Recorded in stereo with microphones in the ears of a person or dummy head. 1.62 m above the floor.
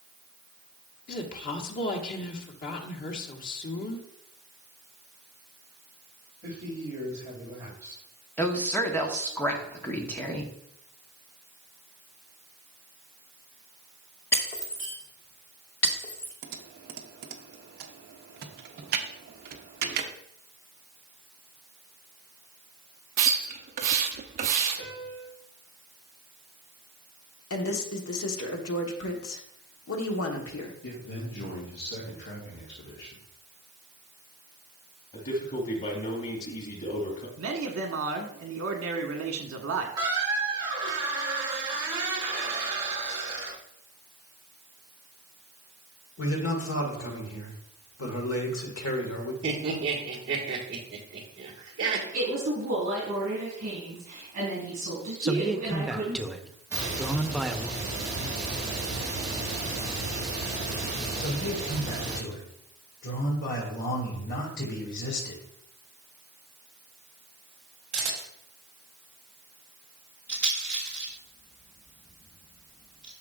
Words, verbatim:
Is it possible I can have forgotten her so soon? Fifty years have elapsed. Oh, sir, they'll scrap, agreed Terry. And this is the sister of George Prince. What do you want up here? It then joined his second trapping expedition. A difficulty by no means easy to overcome. Many of them are in the ordinary relations of life. We had not thought of coming here, but our legs had carried our weight. It was the wool I ordered at Haynes, and then he sold it to so you. So he had come back couldn't... to it. Drawn by a woman. So he had come back to it, drawn by a longing not to be resisted.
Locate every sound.
1.1 s a woman speaking: 55° left (ahead or behind), 1.5 m
6.4 s a man speaking: 20° right (ahead or behind), 3 m
8.4 s a woman speaking: 5° left (ahead or behind), 1.1 m
14.3 s breaking glass: 10° left (ahead or behind), 0.7 m
16.4 s typing on a keyboard: 50° right (ahead or behind), 0.7 m
23.2 s a splash: 45° right (ahead or behind), 0.7 m
24.8 s a piano: 55° left (ahead or behind), 4.5 m
27.5 s a woman speaking: 75° left (ahead or behind), 1.3 m
30.8 s a man speaking: 65° left (ahead or behind), 1.8 m
35.1 s a man speaking: 50° left (ahead or behind), 3 m
37.4 s a man speaking: 75° right (ahead or behind), 1.4 m
40.0 s a squeak: 25° right (ahead or behind), 1.5 m
46.2 s a man speaking: 75° left (ahead or behind), 1.8 m
49.4 s laughter: 40° right (ahead or behind), 1.6 m
52.1 s a woman speaking: 50° right (ahead or behind), 4.5 m
55.2 s a man speaking: centre (ahead or behind), 0.7 m
56.7 s a hiss: 20° right (ahead or behind), 2.5 m
61.2 s a man speaking: 65° left (ahead or behind), 2.5 m
67.9 s a camera shutter: 45° right (ahead or behind), 3 m
70.3 s a rattle: 10° left (ahead or behind), 1.1 m